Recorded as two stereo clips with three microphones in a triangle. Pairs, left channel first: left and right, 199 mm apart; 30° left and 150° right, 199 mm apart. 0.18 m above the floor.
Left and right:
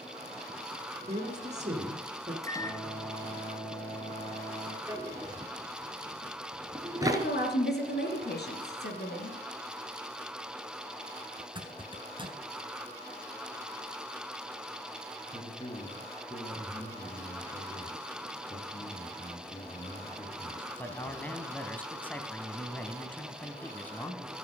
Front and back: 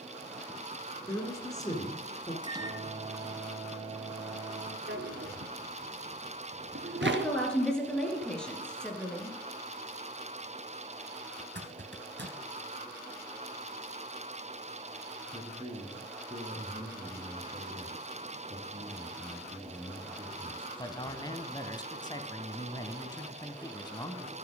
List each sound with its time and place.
1.1 s a woman speaking: 40° right, 2 m
2.4 s a microwave: 155° left, 1.0 m
4.9 s a drawer: 165° right, 1.0 m
7.0 s a woman speaking: 115° left, 3 m
11.4 s a zipper: 155° right, 1.8 m
15.3 s a man speaking: 150° left, 2.5 m
20.8 s a man speaking: 25° left, 1.0 m